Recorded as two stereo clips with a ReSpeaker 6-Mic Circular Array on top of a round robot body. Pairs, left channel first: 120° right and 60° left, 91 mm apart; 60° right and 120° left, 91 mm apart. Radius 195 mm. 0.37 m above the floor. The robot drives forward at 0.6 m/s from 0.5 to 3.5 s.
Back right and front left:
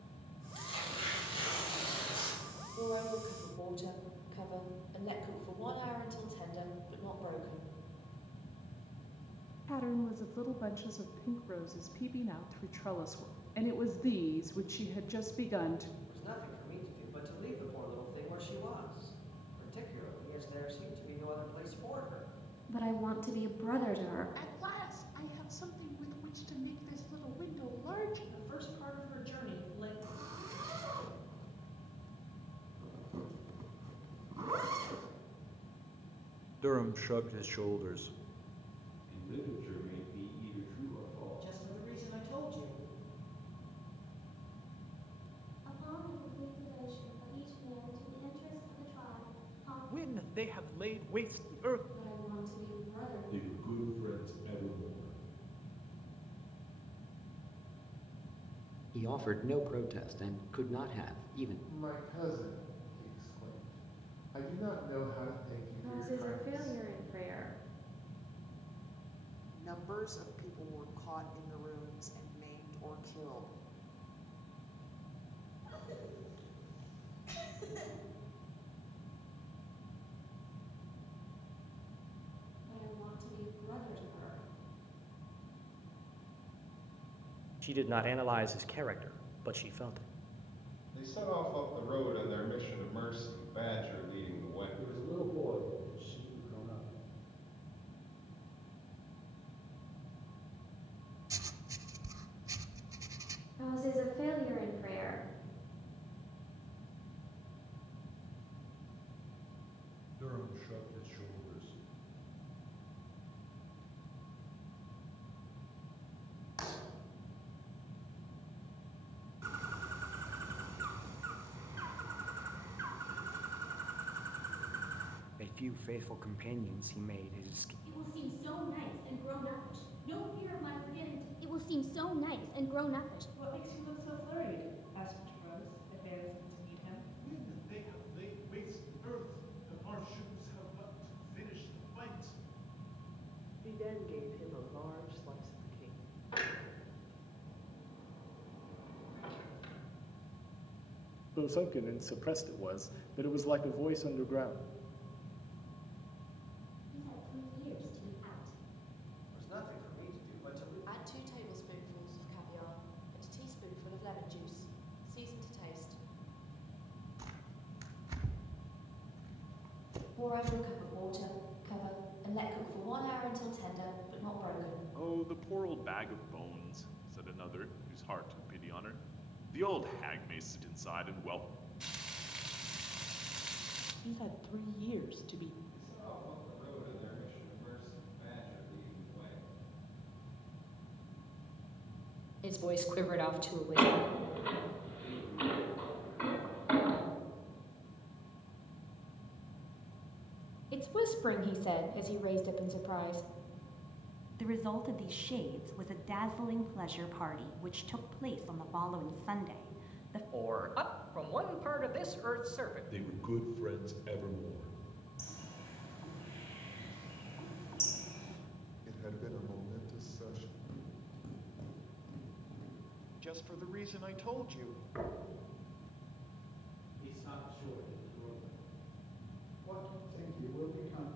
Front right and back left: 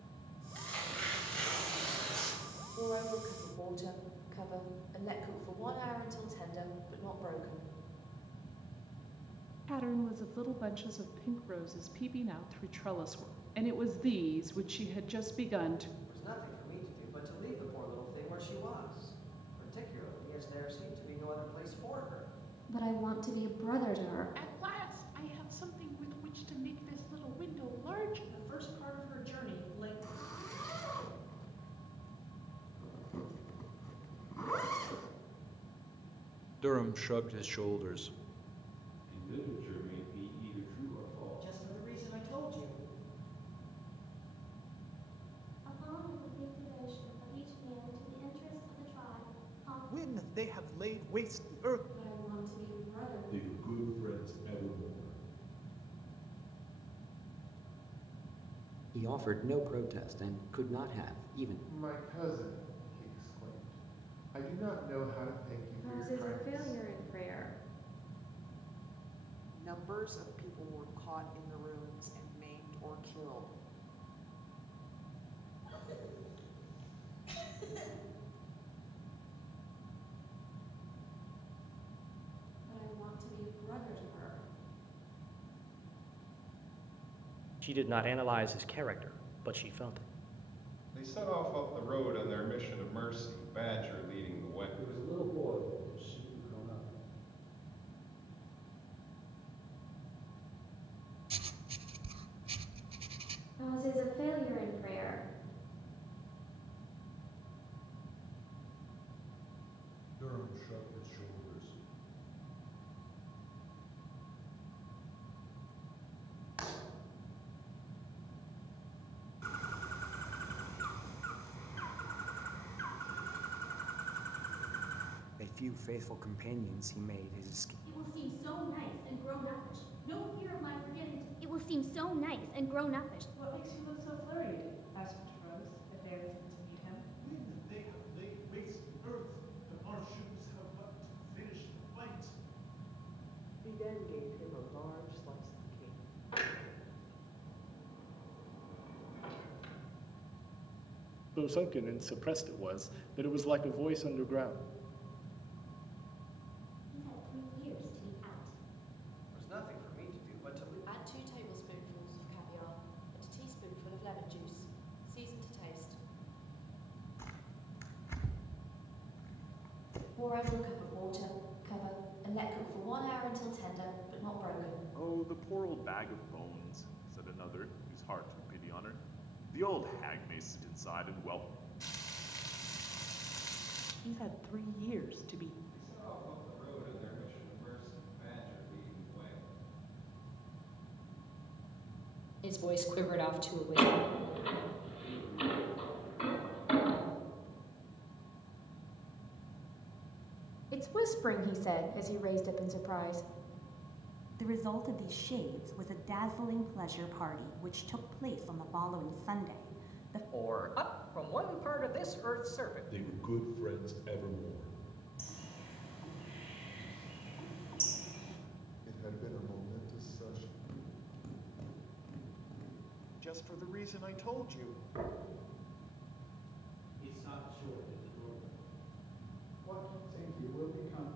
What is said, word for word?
Pour over a cup of water, cover, and let cook for one hour until tender, but not broken. Patterned with little bunches of pink roses peeping out through trellis work, and it was these which she had just begun to... There was nothing for me to do but to leave the poor little thing where she was, particularly as there seemed to be no other place for her. But I want to be a brother to her. At last, I have something with which to make this little window larger. The first part of her journey lay... Durham shrugged his shoulders. The literature may be either true or false. Just for the reason I told you. Upon the complete devotion of each man to the interests of the tribe. When they have laid waste the earth. But I want to be a brother. They were good friends evermore. He offered no protest and could not have, even. My cousin, he exclaimed. I do not know how to thank you for your kindness. There's a failure in prayer. Numbers of people were caught in the ruins and maimed or killed. But I want to be a brother to her. She did not analyze his character, but she felt it. They set off up the road on their mission of mercy, Badger leading the way. He was a little boy, but she was grown up. Ours is a failure in prayer. Durham shrugged his shoulders. A few faithful companions he made his escape. It will seem so nice and grown-uppish. No fear of my forgetting to... It will seem so nice and grown-uppish. What makes you look so flurried? Asked Rose, advancing to meet him. When they have laid waste the earth, the Marshoons have but to finish the fight. He then gave him a large slice of the cake. So sunken and suppressed it was, that it was like a voice underground. He's had three years to be out. There's nothing for me to do but to leave. Add two tablespoonfuls of caviar and a teaspoonful of lemon juice. Season to taste. Pour over a cup of water, cover, and let cook for one hour until tender, but not broken. Oh, the poor old bag of bones, said another, whose heart took pity on her. The old hag may sit inside and well. He's had three years to be... They set off up the road on their mission of mercy, Badger leading the way. His voice quivered off to a whisper. It's whispering, he said, as he raised up in surprise. The result of these shades was a dazzling pleasure party which took place on the following Sunday. The or up from one part of this earth's surface. They were good friends evermore. It had been a momentous session. Just for the reason I told you. He stopped short at the doorway. What? Thank you. We'll be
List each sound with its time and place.
0.6 s tearing paper: 135° right, 4 m; by 2.4 s 145° right, 4.5 m
2.8 s a woman speaking: 105° right, 2.5 m; by 7.7 s 115° right, 3 m
9.7 s a woman speaking: 160° right, 1.0 m
16.1 s a man speaking: 100° right, 3.5 m
22.7 s a woman speaking: 65° right, 1.6 m
24.4 s a man speaking: 170° right, 2 m
28.3 s a woman speaking: 85° right, 4.5 m
30.0 s a zipper: 5° left, 1.3 m
36.6 s a man speaking: 40° left, 0.9 m
39.1 s a man speaking: 175° right, 5 m
41.4 s a man speaking: 90° right, 6 m
45.6 s a woman speaking: 160° right, 5.5 m
49.9 s a man speaking: 115° left, 0.9 m
51.9 s a woman speaking: 165° right, 6.5 m
53.3 s a man speaking: 95° right, 5.5 m
58.9 s a man speaking: 170° left, 1.2 m
61.7 s a man speaking: 160° right, 1.9 m
65.8 s a woman speaking: straight ahead, 2.5 m
69.5 s a woman speaking: 170° right, 2.0 m
75.7 s a cough: 60° right, 3.5 m
82.6 s a woman speaking: 125° right, 4.5 m
87.6 s a man speaking: 80° left, 0.8 m
90.9 s a man speaking: 140° right, 3.5 m
94.8 s a man speaking: 155° right, 7 m
101.3 s writing: 115° left, 0.7 m
103.6 s a woman speaking: 65° right, 2.5 m
110.2 s a man speaking: 15° right, 2.0 m
116.6 s writing: 165° right, 4 m
119.4 s a bird: straight ahead, 1.7 m
125.4 s a man speaking: 115° left, 0.8 m
127.8 s a woman speaking: 110° right, 6 m
131.4 s a woman speaking: 135° right, 1.3 m
133.4 s a woman speaking: 100° right, 4.5 m
137.2 s a man speaking: 175° left, 7 m
143.6 s a woman speaking: 20° right, 1.7 m
146.3 s a clunk: 85° right, 3 m
151.4 s a man speaking: 160° right, 1.0 m
156.9 s a woman speaking: 160° right, 5 m
159.3 s a man speaking: 160° right, 3 m
160.9 s a woman speaking: 75° right, 2.5 m
167.2 s tearing paper: 5° left, 0.5 m
170.2 s a woman speaking: 85° right, 4.5 m
174.9 s a man speaking: 30° right, 1.1 m
181.8 s frying: 20° right, 1.7 m
184.0 s a woman speaking: 125° right, 1.3 m
185.7 s a man speaking: 130° right, 6.5 m
192.4 s a woman speaking: 45° right, 2 m
193.8 s a door slam: 50° right, 3.5 m
200.7 s a woman speaking: 105° right, 1.6 m
204.4 s a woman speaking: 130° left, 1.5 m
210.3 s a man speaking: 20° right, 1.8 m
212.9 s a man speaking: 30° right, 2.5 m
215.2 s a bird: 60° right, 4.5 m
218.8 s a man speaking: 25° right, 2.5 m
220.6 s tapping: 145° right, 3.5 m
223.2 s a man speaking: 10° right, 1.3 m
224.9 s knocking: 160° left, 3.5 m
227.0 s a man speaking: 170° right, 5.5 m
229.7 s a man speaking: 100° right, 2.5 m